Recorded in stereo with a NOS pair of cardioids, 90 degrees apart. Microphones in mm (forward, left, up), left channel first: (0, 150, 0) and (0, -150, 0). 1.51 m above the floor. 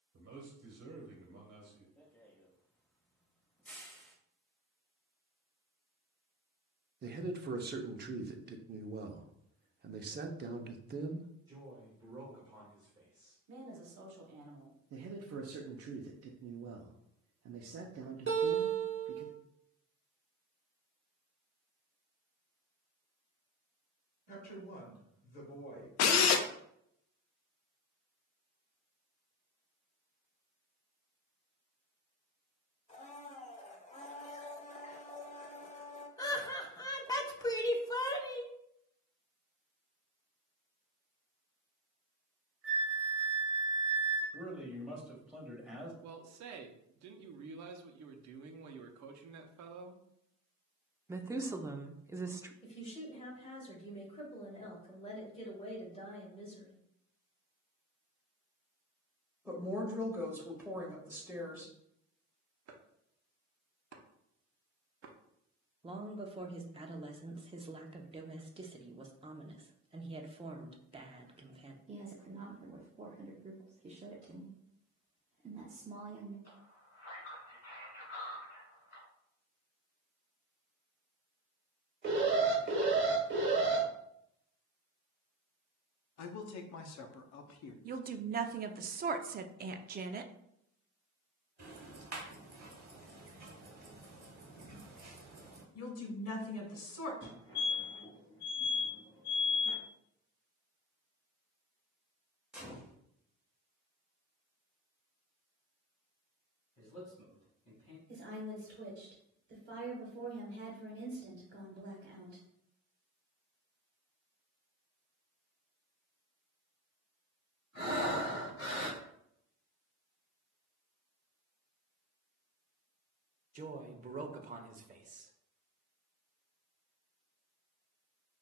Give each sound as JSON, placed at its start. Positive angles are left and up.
{"t": 0.1, "sound": "a man speaking", "azimuth_deg": -50, "distance_m": 1.2}
{"t": 2.0, "sound": "a rattle", "azimuth_deg": 5, "distance_m": 1.5}
{"t": 7.0, "sound": "a man speaking", "azimuth_deg": -35, "distance_m": 0.7}
{"t": 11.5, "sound": "a man speaking", "azimuth_deg": -15, "distance_m": 1.7}
{"t": 13.5, "sound": "a woman speaking", "azimuth_deg": -65, "distance_m": 1.1}
{"t": 14.9, "sound": "a man speaking", "azimuth_deg": -55, "distance_m": 0.7}
{"t": 18.3, "sound": "a guitar", "azimuth_deg": -45, "distance_m": 0.9}
{"t": 24.3, "sound": "a woman speaking", "azimuth_deg": 30, "distance_m": 1.2}
{"t": 26.0, "sound": "a drill", "azimuth_deg": 60, "distance_m": 0.5}
{"t": 32.9, "sound": "a blender", "azimuth_deg": 25, "distance_m": 0.7}
{"t": 36.2, "sound": "laughter", "azimuth_deg": 10, "distance_m": 0.7}
{"t": 42.6, "sound": "a flute", "azimuth_deg": -50, "distance_m": 0.9}
{"t": 44.3, "sound": "a man speaking", "azimuth_deg": -5, "distance_m": 1.5}
{"t": 46.0, "sound": "a man speaking", "azimuth_deg": -70, "distance_m": 0.7}
{"t": 51.1, "sound": "a woman speaking", "azimuth_deg": -10, "distance_m": 0.5}
{"t": 52.6, "sound": "a woman speaking", "azimuth_deg": 20, "distance_m": 1.4}
{"t": 59.5, "sound": "a woman speaking", "azimuth_deg": -5, "distance_m": 1.5}
{"t": 62.7, "sound": "chopping", "azimuth_deg": -55, "distance_m": 0.7}
{"t": 65.8, "sound": "a woman speaking", "azimuth_deg": -20, "distance_m": 0.7}
{"t": 71.9, "sound": "a woman speaking", "azimuth_deg": -20, "distance_m": 0.7}
{"t": 76.5, "sound": "a man speaking", "azimuth_deg": 40, "distance_m": 1.9}
{"t": 82.0, "sound": "an alarm", "azimuth_deg": -40, "distance_m": 1.2}
{"t": 86.2, "sound": "a man speaking", "azimuth_deg": 65, "distance_m": 0.7}
{"t": 87.8, "sound": "a woman speaking", "azimuth_deg": -30, "distance_m": 0.5}
{"t": 91.6, "sound": "ticking", "azimuth_deg": -30, "distance_m": 1.2}
{"t": 95.8, "sound": "a woman speaking", "azimuth_deg": 55, "distance_m": 1.4}
{"t": 97.2, "sound": "a fire alarm", "azimuth_deg": 15, "distance_m": 2.0}
{"t": 102.5, "sound": "a gunshot", "azimuth_deg": -5, "distance_m": 1.3}
{"t": 106.8, "sound": "a man speaking", "azimuth_deg": 20, "distance_m": 1.8}
{"t": 108.1, "sound": "a woman speaking", "azimuth_deg": -30, "distance_m": 1.3}
{"t": 117.8, "sound": "breathing", "azimuth_deg": 40, "distance_m": 1.9}
{"t": 123.5, "sound": "a man speaking", "azimuth_deg": -25, "distance_m": 0.7}